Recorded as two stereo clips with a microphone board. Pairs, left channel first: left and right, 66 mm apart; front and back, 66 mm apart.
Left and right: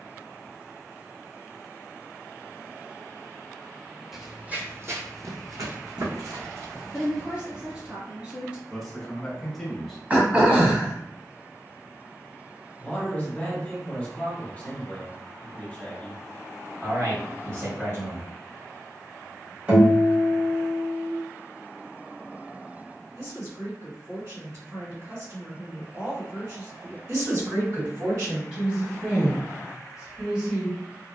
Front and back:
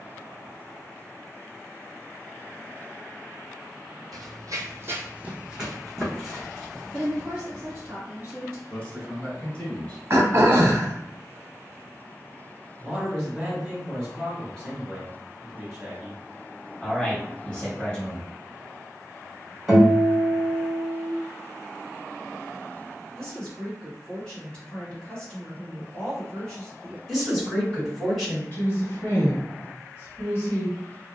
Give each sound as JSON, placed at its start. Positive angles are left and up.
{"t": 4.1, "sound": "running footsteps", "azimuth_deg": -175, "distance_m": 0.6}
{"t": 6.9, "sound": "a woman speaking", "azimuth_deg": -145, "distance_m": 1.3}
{"t": 8.7, "sound": "a man speaking", "azimuth_deg": 15, "distance_m": 1.0}
{"t": 10.1, "sound": "throat clearing", "azimuth_deg": -150, "distance_m": 0.9}
{"t": 12.8, "sound": "a man speaking", "azimuth_deg": 70, "distance_m": 1.5}
{"t": 16.8, "sound": "a man speaking", "azimuth_deg": -70, "distance_m": 1.5}
{"t": 19.7, "sound": "a guitar", "azimuth_deg": -110, "distance_m": 1.6}
{"t": 23.2, "sound": "a woman speaking", "azimuth_deg": -75, "distance_m": 1.9}
{"t": 27.1, "sound": "a woman speaking", "azimuth_deg": -95, "distance_m": 2.0}
{"t": 28.5, "sound": "a woman speaking", "azimuth_deg": -20, "distance_m": 1.3}